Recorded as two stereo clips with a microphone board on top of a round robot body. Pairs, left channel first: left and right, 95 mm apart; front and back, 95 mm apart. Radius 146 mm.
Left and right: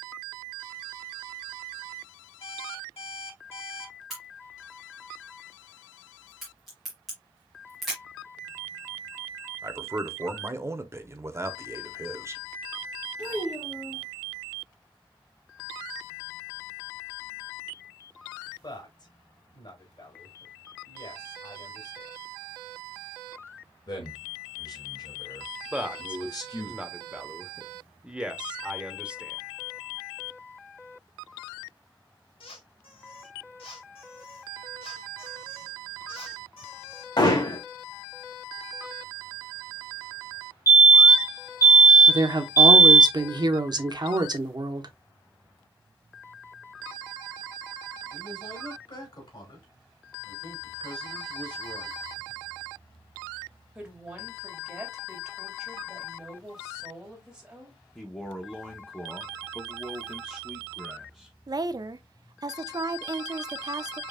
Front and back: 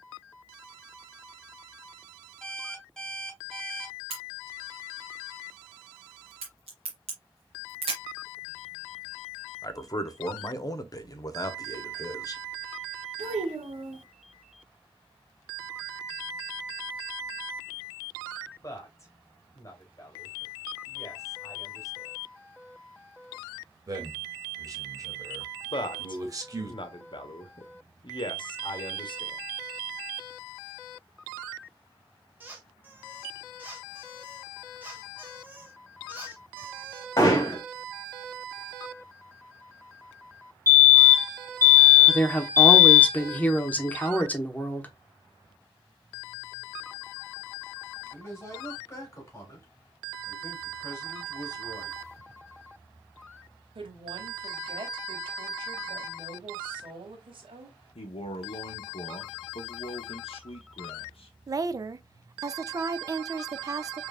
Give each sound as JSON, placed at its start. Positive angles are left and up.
{"t": 2.4, "sound": "an alarm clock", "azimuth_deg": 80, "distance_m": 3.0}
{"t": 4.1, "sound": "a crack", "azimuth_deg": 180, "distance_m": 1.1}
{"t": 9.6, "sound": "a man speaking", "azimuth_deg": -35, "distance_m": 1.0}
{"t": 13.2, "sound": "a child speaking", "azimuth_deg": 165, "distance_m": 1.1}
{"t": 18.6, "sound": "a man speaking", "azimuth_deg": 55, "distance_m": 2.0}
{"t": 23.9, "sound": "a man speaking", "azimuth_deg": 130, "distance_m": 2.0}
{"t": 25.7, "sound": "a man speaking", "azimuth_deg": -15, "distance_m": 0.9}
{"t": 32.4, "sound": "a squeak", "azimuth_deg": 110, "distance_m": 1.3}
{"t": 37.2, "sound": "hammering", "azimuth_deg": 55, "distance_m": 2.0}
{"t": 40.7, "sound": "a fire alarm", "azimuth_deg": 130, "distance_m": 2.0}
{"t": 42.1, "sound": "a woman speaking", "azimuth_deg": -70, "distance_m": 1.1}
{"t": 48.1, "sound": "a man speaking", "azimuth_deg": 60, "distance_m": 3.0}
{"t": 53.8, "sound": "a woman speaking", "azimuth_deg": -170, "distance_m": 2.0}
{"t": 58.0, "sound": "a man speaking", "azimuth_deg": 10, "distance_m": 0.7}
{"t": 61.5, "sound": "a woman speaking", "azimuth_deg": -135, "distance_m": 0.5}